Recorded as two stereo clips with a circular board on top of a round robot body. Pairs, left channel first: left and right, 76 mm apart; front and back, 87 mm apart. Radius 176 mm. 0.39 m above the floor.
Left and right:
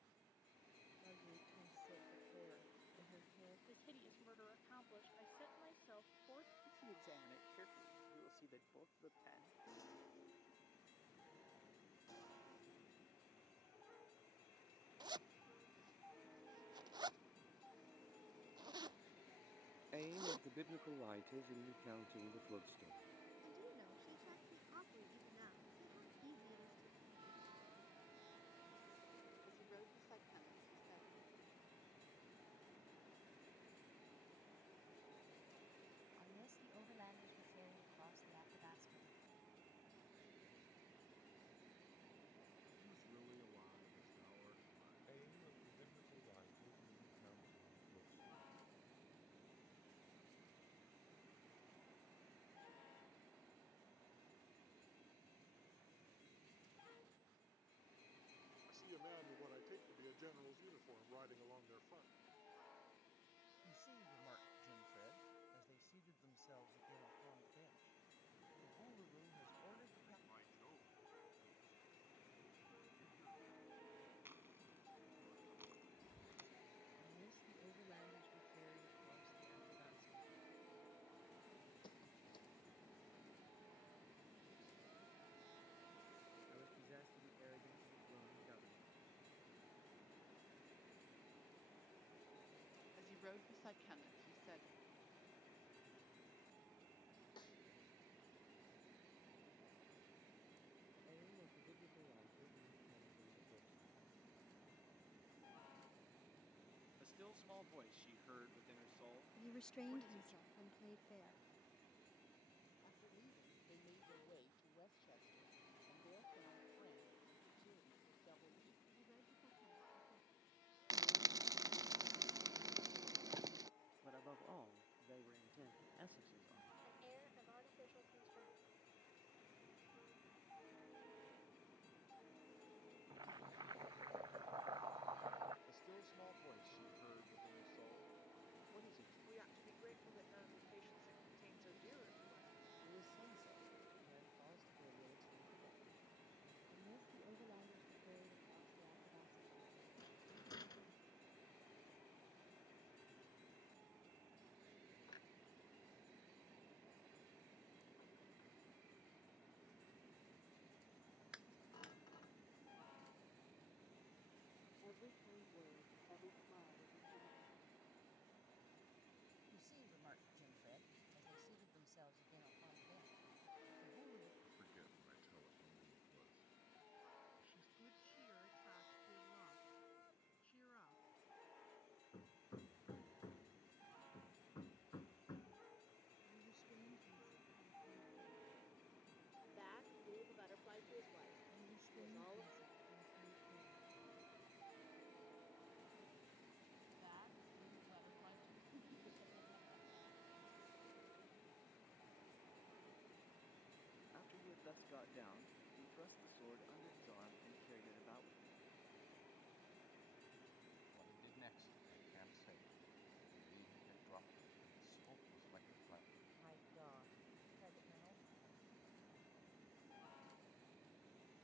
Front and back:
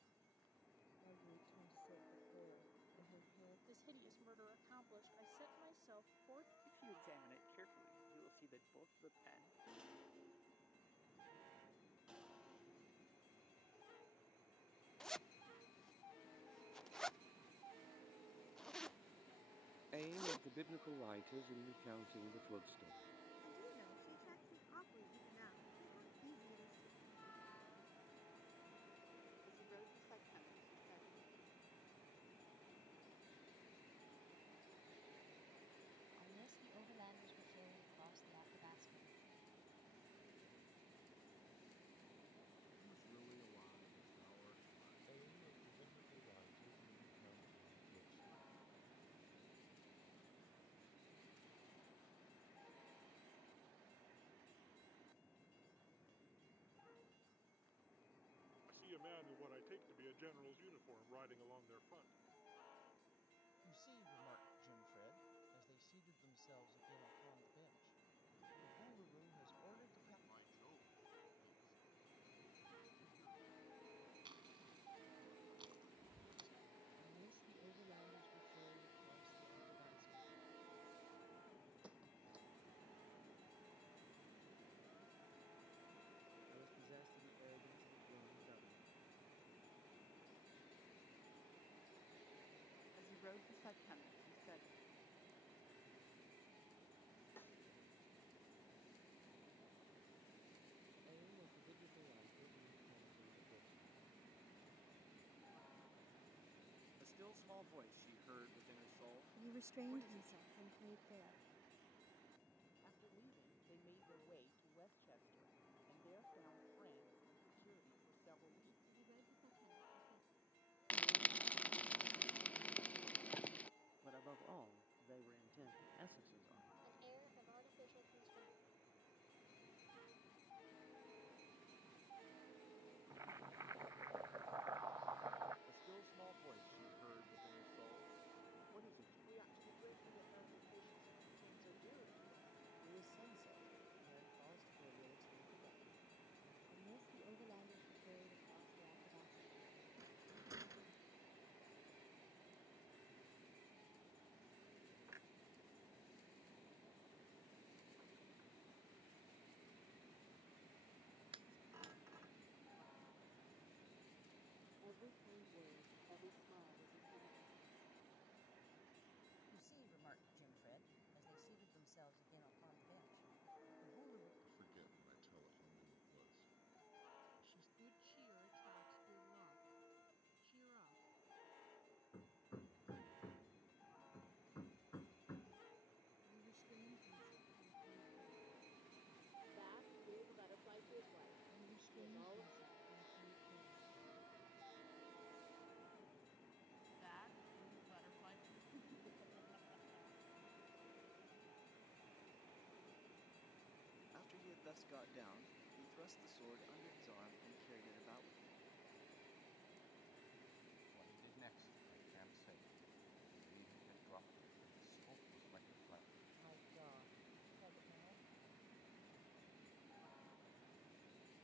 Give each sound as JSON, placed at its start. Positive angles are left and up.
{"t": 1.0, "sound": "a woman speaking", "azimuth_deg": -5}
{"t": 3.7, "sound": "a woman speaking", "azimuth_deg": 155}
{"t": 6.7, "sound": "a man speaking", "azimuth_deg": 55}
{"t": 9.7, "sound": "a rattle", "azimuth_deg": 105}
{"t": 15.0, "sound": "a zipper", "azimuth_deg": -85}
{"t": 19.9, "sound": "a man speaking", "azimuth_deg": -125}
{"t": 23.4, "sound": "a woman speaking", "azimuth_deg": -60}
{"t": 27.0, "sound": "a squeak", "azimuth_deg": -75}
{"t": 29.4, "sound": "a woman speaking", "azimuth_deg": 50}
{"t": 36.2, "sound": "a woman speaking", "azimuth_deg": -150}
{"t": 42.8, "sound": "a man speaking", "azimuth_deg": -50}
{"t": 45.1, "sound": "a man speaking", "azimuth_deg": 30}
{"t": 58.7, "sound": "a man speaking", "azimuth_deg": -115}
{"t": 63.6, "sound": "a woman speaking", "azimuth_deg": 35}
{"t": 70.3, "sound": "a man speaking", "azimuth_deg": 35}
{"t": 74.2, "sound": "chewing", "azimuth_deg": -150}
{"t": 77.0, "sound": "a woman speaking", "azimuth_deg": 165}
{"t": 81.8, "sound": "a squeak", "azimuth_deg": 105}
{"t": 86.5, "sound": "a man speaking", "azimuth_deg": -155}
{"t": 93.0, "sound": "a woman speaking", "azimuth_deg": 0}
{"t": 97.4, "sound": "a snare drum", "azimuth_deg": 70}
{"t": 101.1, "sound": "a man speaking", "azimuth_deg": -155}
{"t": 107.0, "sound": "a man speaking", "azimuth_deg": -155}
{"t": 109.4, "sound": "a woman speaking", "azimuth_deg": 165}
{"t": 112.8, "sound": "a woman speaking", "azimuth_deg": 65}
{"t": 118.9, "sound": "a woman speaking", "azimuth_deg": 180}
{"t": 120.9, "sound": "frying", "azimuth_deg": -70}
{"t": 124.0, "sound": "a man speaking", "azimuth_deg": -135}
{"t": 126.8, "sound": "a woman speaking", "azimuth_deg": -165}
{"t": 133.1, "sound": "boiling", "azimuth_deg": -125}
{"t": 135.7, "sound": "a man speaking", "azimuth_deg": 115}
{"t": 139.3, "sound": "a woman speaking", "azimuth_deg": 5}
{"t": 142.8, "sound": "a man speaking", "azimuth_deg": -130}
{"t": 146.7, "sound": "a woman speaking", "azimuth_deg": -115}
{"t": 150.0, "sound": "a rattle", "azimuth_deg": 125}
{"t": 155.1, "sound": "a clunk", "azimuth_deg": 120}
{"t": 161.3, "sound": "a clap", "azimuth_deg": -170}
{"t": 164.8, "sound": "a woman speaking", "azimuth_deg": 155}
{"t": 169.5, "sound": "a woman speaking", "azimuth_deg": -55}
{"t": 174.4, "sound": "a man speaking", "azimuth_deg": -165}
{"t": 177.8, "sound": "a woman speaking", "azimuth_deg": 165}
{"t": 182.1, "sound": "hammering", "azimuth_deg": 55}
{"t": 186.2, "sound": "a woman speaking", "azimuth_deg": 125}
{"t": 189.6, "sound": "a woman speaking", "azimuth_deg": 180}
{"t": 191.5, "sound": "a woman speaking", "azimuth_deg": -150}
{"t": 197.0, "sound": "a woman speaking", "azimuth_deg": -85}
{"t": 198.7, "sound": "laughter", "azimuth_deg": -105}
{"t": 204.1, "sound": "a man speaking", "azimuth_deg": 95}
{"t": 210.9, "sound": "a man speaking", "azimuth_deg": 50}
{"t": 216.4, "sound": "a woman speaking", "azimuth_deg": -165}